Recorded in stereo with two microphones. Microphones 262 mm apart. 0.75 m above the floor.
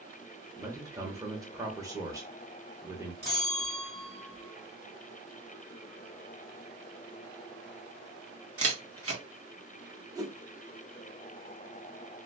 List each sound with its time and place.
0.6 s a man speaking: 10° right (ahead or behind), 1.0 m
3.2 s a bell: 40° right (ahead or behind), 3 m
8.6 s a camera shutter: 60° right (ahead or behind), 1.1 m
10.2 s a whoosh: 15° right (ahead or behind), 0.6 m